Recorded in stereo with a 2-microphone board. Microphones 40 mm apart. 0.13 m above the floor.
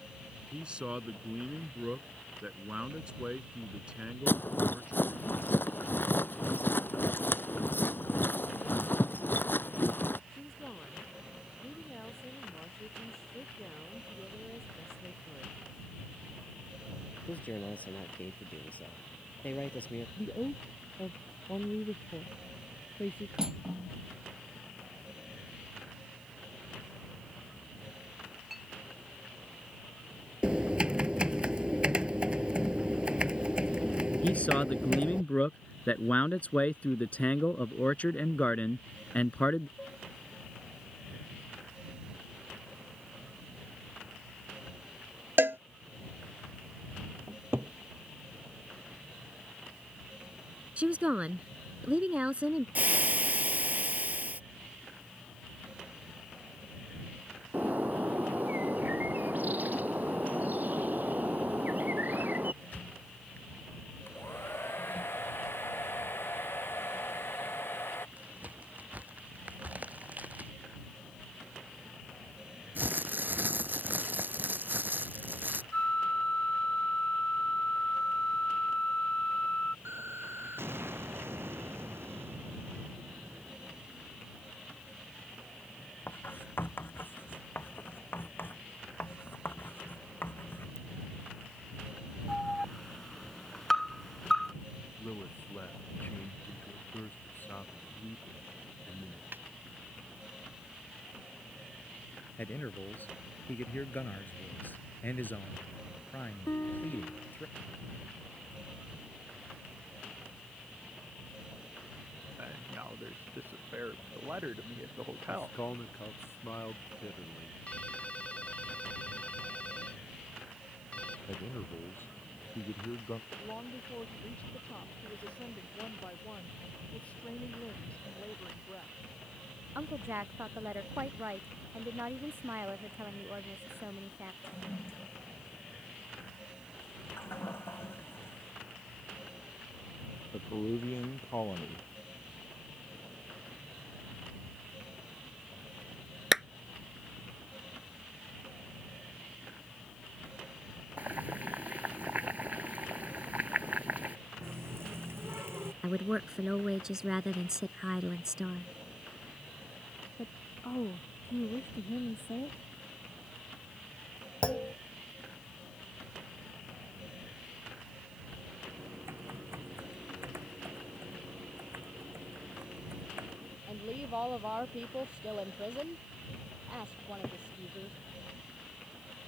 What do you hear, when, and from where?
0.5 s a man speaking: 30° right (ahead or behind)
4.3 s a rattle: 60° left (ahead or behind)
10.3 s a woman speaking: 5° left (ahead or behind)
17.3 s a man speaking: 40° left (ahead or behind)
20.2 s a woman speaking: 35° left (ahead or behind)
23.4 s cutlery clinking: 15° right (ahead or behind)
28.5 s a clink: 5° right (ahead or behind)
30.4 s typing on a keyboard: 25° right (ahead or behind)
34.2 s a man speaking: 35° left (ahead or behind)
39.8 s dishes clattering: 35° left (ahead or behind)
45.4 s a cowbell: 65° right (ahead or behind)
47.3 s a cupboard door: 70° right (ahead or behind)
50.8 s a woman speaking: 35° right (ahead or behind)
52.8 s frying: 45° right (ahead or behind)
57.5 s a bird: 45° right (ahead or behind)
62.6 s a squeak: 45° left (ahead or behind)
64.1 s a hair dryer: 65° left (ahead or behind)
68.2 s a crack: 40° right (ahead or behind)
72.8 s crumpling: 55° right (ahead or behind)
75.7 s a flute: 30° left (ahead or behind)
79.8 s an explosion: 75° right (ahead or behind)
86.1 s writing: 55° left (ahead or behind)
90.8 s a ringtone: 20° left (ahead or behind)
92.3 s an alarm: 5° left (ahead or behind)
95.0 s a man speaking: 50° left (ahead or behind)
99.3 s a snare drum: 55° right (ahead or behind)
102.4 s a man speaking: 50° left (ahead or behind)
106.5 s a guitar: 80° left
112.4 s a man speaking: 55° right (ahead or behind)
115.3 s a man speaking: 80° left
117.7 s a ringtone: 35° left (ahead or behind)
121.3 s a man speaking: 65° left (ahead or behind)
123.3 s a woman speaking: 35° left (ahead or behind)
129.8 s a woman speaking: 60° right (ahead or behind)
134.4 s a toilet flushing: 70° left (ahead or behind)
140.3 s a man speaking: 70° left (ahead or behind)
146.3 s a clap: 10° right (ahead or behind)
151.0 s boiling: 40° right (ahead or behind)
154.4 s a running tap: 80° right
155.8 s a woman speaking: 15° right (ahead or behind)
160.2 s a woman speaking: 80° left
164.4 s a clunk: 30° left (ahead or behind)
168.7 s typing on a keyboard: 85° right
173.7 s a woman speaking: 25° right (ahead or behind)
177.0 s a cupboard door: centre (ahead or behind)